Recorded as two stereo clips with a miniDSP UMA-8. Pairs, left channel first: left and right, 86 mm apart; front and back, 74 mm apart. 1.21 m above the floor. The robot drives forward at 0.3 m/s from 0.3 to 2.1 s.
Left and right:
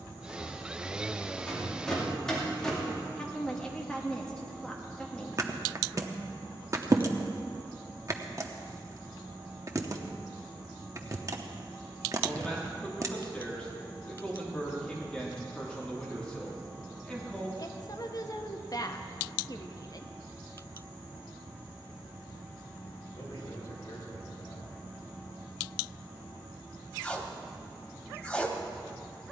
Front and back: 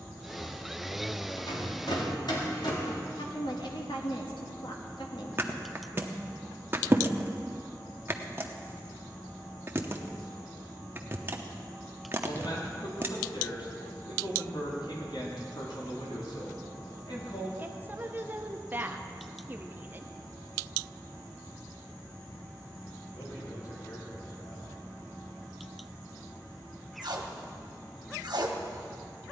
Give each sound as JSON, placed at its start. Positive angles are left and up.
{"t": 1.4, "sound": "a rattle", "azimuth_deg": 5, "distance_m": 3.0}
{"t": 3.2, "sound": "a woman speaking", "azimuth_deg": 10, "distance_m": 1.8}
{"t": 5.4, "sound": "a thud", "azimuth_deg": -130, "distance_m": 0.9}
{"t": 12.2, "sound": "a man speaking", "azimuth_deg": 10, "distance_m": 2.5}
{"t": 17.6, "sound": "a woman speaking", "azimuth_deg": 120, "distance_m": 0.9}
{"t": 23.1, "sound": "a man speaking", "azimuth_deg": 40, "distance_m": 5.5}
{"t": 27.0, "sound": "tape being pulled", "azimuth_deg": 165, "distance_m": 1.3}